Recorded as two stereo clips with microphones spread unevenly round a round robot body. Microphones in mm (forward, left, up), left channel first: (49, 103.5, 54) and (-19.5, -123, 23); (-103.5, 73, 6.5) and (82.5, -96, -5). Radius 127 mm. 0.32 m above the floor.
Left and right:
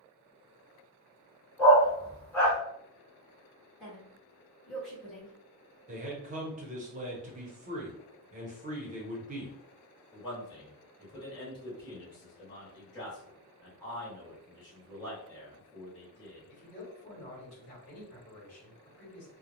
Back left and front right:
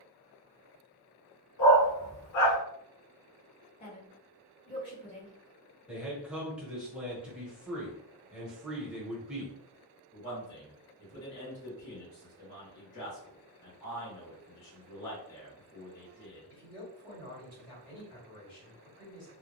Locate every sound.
1.6 s a dog barking: 155° left, 1.1 m
3.8 s a woman speaking: straight behind, 1.3 m
5.9 s a man speaking: 120° right, 1.0 m
10.1 s a man speaking: 145° left, 1.6 m
16.5 s a man speaking: 45° left, 1.5 m